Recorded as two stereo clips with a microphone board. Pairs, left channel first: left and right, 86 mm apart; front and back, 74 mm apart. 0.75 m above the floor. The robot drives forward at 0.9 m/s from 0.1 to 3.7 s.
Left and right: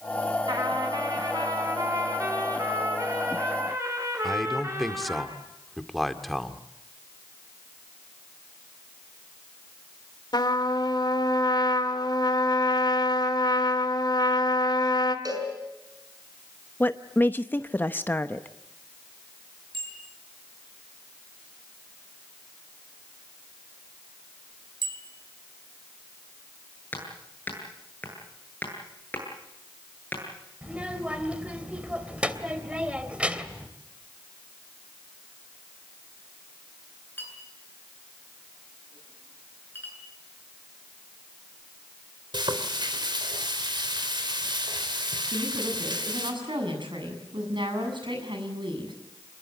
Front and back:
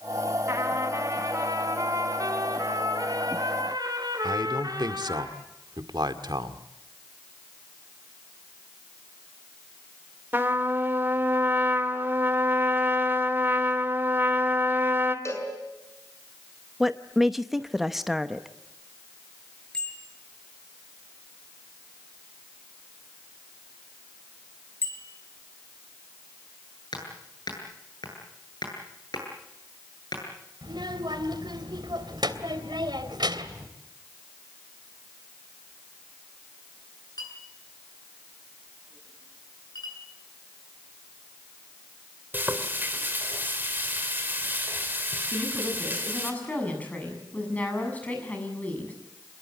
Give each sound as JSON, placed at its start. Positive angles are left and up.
{"t": 0.5, "sound": "a trumpet", "azimuth_deg": -125, "distance_m": 4.0}
{"t": 4.2, "sound": "a man speaking", "azimuth_deg": 180, "distance_m": 1.7}
{"t": 10.3, "sound": "a trumpet", "azimuth_deg": 120, "distance_m": 2.5}
{"t": 15.2, "sound": "a cowbell", "azimuth_deg": -50, "distance_m": 6.0}
{"t": 16.8, "sound": "a woman speaking", "azimuth_deg": 100, "distance_m": 0.8}
{"t": 19.7, "sound": "a bicycle bell", "azimuth_deg": -80, "distance_m": 9.0}
{"t": 24.8, "sound": "a bicycle bell", "azimuth_deg": -65, "distance_m": 3.0}
{"t": 26.9, "sound": "hammering", "azimuth_deg": 20, "distance_m": 8.5}
{"t": 30.6, "sound": "a child speaking", "azimuth_deg": -165, "distance_m": 3.0}
{"t": 37.2, "sound": "a clink", "azimuth_deg": 25, "distance_m": 8.5}
{"t": 42.3, "sound": "frying", "azimuth_deg": -115, "distance_m": 3.5}
{"t": 45.3, "sound": "a woman speaking", "azimuth_deg": -70, "distance_m": 7.5}